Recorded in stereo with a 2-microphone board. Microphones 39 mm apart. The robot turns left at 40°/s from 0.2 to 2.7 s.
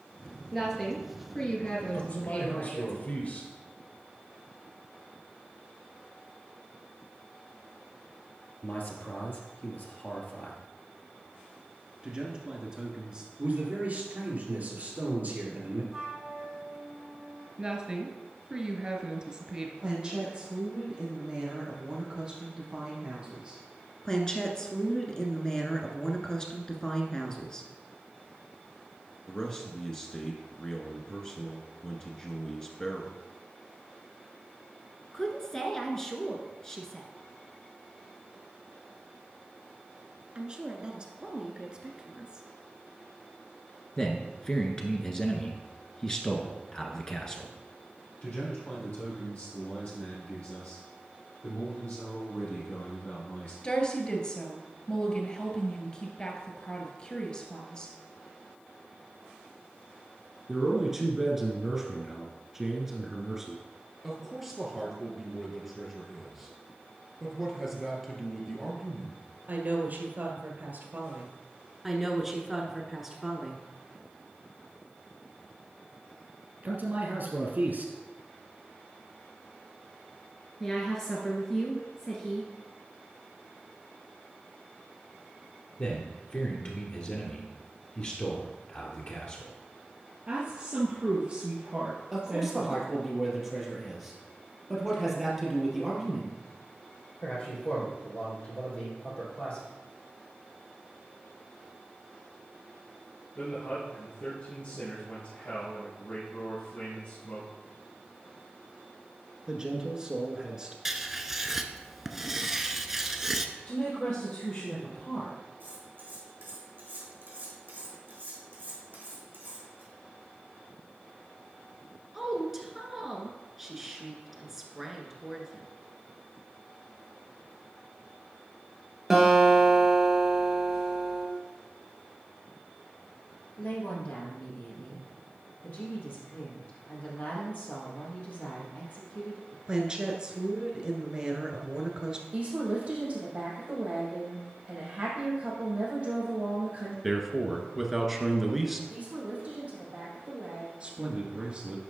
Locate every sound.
0.5 s a woman speaking: 170° right, 2 m; by 2.9 s 105° left, 2 m
1.9 s a man speaking: 95° left, 2.5 m; by 3.5 s 65° left, 2.5 m
8.6 s a man speaking: 50° left (ahead or behind), 2.0 m
12.0 s a man speaking: 20° right (ahead or behind), 1.3 m
13.4 s a man speaking: 45° right (ahead or behind), 2.5 m
15.9 s a flute: 5° right (ahead or behind), 2 m
17.6 s a woman speaking: 20° right (ahead or behind), 1.4 m
19.8 s a woman speaking: 20° right (ahead or behind), 4 m
24.1 s a woman speaking: 20° left (ahead or behind), 1.2 m
29.3 s a man speaking: 20° left (ahead or behind), 1.2 m
35.1 s a woman speaking: 15° left (ahead or behind), 1.2 m
40.4 s a woman speaking: 25° right (ahead or behind), 1.1 m
44.0 s a man speaking: 20° left (ahead or behind), 1.2 m
48.2 s a man speaking: 40° left (ahead or behind), 3.5 m
53.6 s a woman speaking: 25° left (ahead or behind), 1.6 m
60.5 s a man speaking: 10° right (ahead or behind), 1.6 m
64.0 s a man speaking: centre (ahead or behind), 2.5 m
69.5 s a woman speaking: 55° right (ahead or behind), 1.6 m
71.8 s a woman speaking: 5° right (ahead or behind), 1.1 m
76.6 s a man speaking: 55° right (ahead or behind), 2 m
80.6 s a woman speaking: 15° left (ahead or behind), 1.4 m
85.8 s a man speaking: 40° left (ahead or behind), 1.9 m
90.3 s a woman speaking: 30° right (ahead or behind), 1.7 m
92.1 s a man speaking: centre (ahead or behind), 2.5 m
97.2 s a man speaking: 35° left (ahead or behind), 4 m
103.3 s a man speaking: 55° left (ahead or behind), 3.5 m
109.5 s a man speaking: 20° right (ahead or behind), 1.4 m
110.8 s writing: 10° right (ahead or behind), 0.6 m
113.7 s a woman speaking: 35° left (ahead or behind), 3 m
115.6 s cutlery clinking: 55° right (ahead or behind), 3.5 m
122.1 s a woman speaking: 5° right (ahead or behind), 1.5 m
129.1 s a guitar: 10° right (ahead or behind), 2 m
133.6 s a woman speaking: 60° left (ahead or behind), 3 m
139.7 s a woman speaking: 25° right (ahead or behind), 1.2 m
142.3 s a woman speaking: 35° right (ahead or behind), 4 m
147.0 s a man speaking: centre (ahead or behind), 1.2 m
148.9 s a woman speaking: 40° right (ahead or behind), 4 m
150.8 s a man speaking: 30° right (ahead or behind), 1.4 m